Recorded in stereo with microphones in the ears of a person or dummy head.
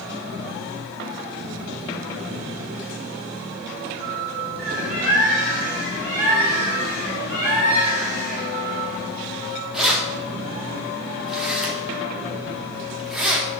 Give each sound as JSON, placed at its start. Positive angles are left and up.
{"t": 4.6, "sound": "a bird", "side_deg": -10, "distance_m": 1.7}
{"t": 9.7, "sound": "keys jangling", "side_deg": -5, "distance_m": 0.9}